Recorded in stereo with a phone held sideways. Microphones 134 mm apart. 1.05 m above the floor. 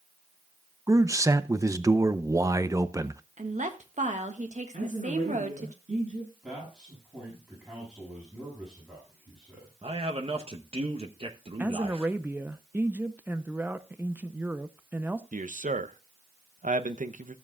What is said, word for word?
Scrooge sat with his door wide open. And left file, he takes the same road to Egypt. That's the point the council is nervous about, he said. I have enough to do to get through As life. in Arabia, Egypt, and throughout ancient Europe, and elsewhere. Dear sir, I have been thinking for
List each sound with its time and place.
0.9 s a man speaking: 25° right (ahead or behind), 0.6 m
3.4 s a woman speaking: 65° right (ahead or behind), 1.5 m
4.7 s a woman speaking: 65° right (ahead or behind), 7.5 m
6.4 s a man speaking: 10° right (ahead or behind), 6.5 m
9.8 s a man speaking: 50° right (ahead or behind), 0.9 m
11.6 s a woman speaking: 15° right (ahead or behind), 0.6 m
15.3 s a man speaking: 70° right (ahead or behind), 0.7 m